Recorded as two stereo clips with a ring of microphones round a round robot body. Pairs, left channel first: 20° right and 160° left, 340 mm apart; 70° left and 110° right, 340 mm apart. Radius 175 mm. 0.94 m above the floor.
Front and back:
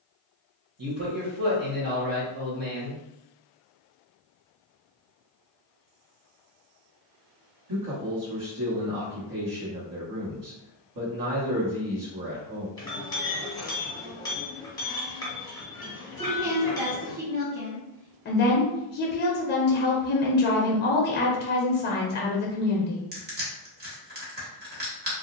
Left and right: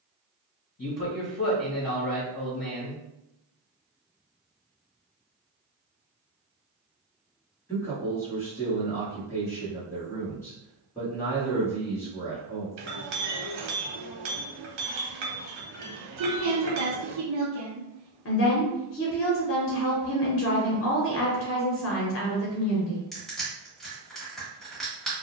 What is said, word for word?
You put your foot in it all right, old man. Two couples were still in occupation of their rooms, but neither of these were at home. Tim panned her best to keep milk in, and then he appealed to them to help him in driving all the advertising signs out of the community.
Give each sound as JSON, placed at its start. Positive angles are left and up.
{"t": 0.8, "sound": "a man speaking", "azimuth_deg": 115, "distance_m": 1.1}
{"t": 7.7, "sound": "a man speaking", "azimuth_deg": 150, "distance_m": 1.3}
{"t": 12.8, "sound": "a clink", "azimuth_deg": -100, "distance_m": 0.8}
{"t": 16.2, "sound": "a woman speaking", "azimuth_deg": -145, "distance_m": 0.7}
{"t": 18.2, "sound": "a woman speaking", "azimuth_deg": 30, "distance_m": 0.7}
{"t": 23.1, "sound": "crushing", "azimuth_deg": 155, "distance_m": 0.7}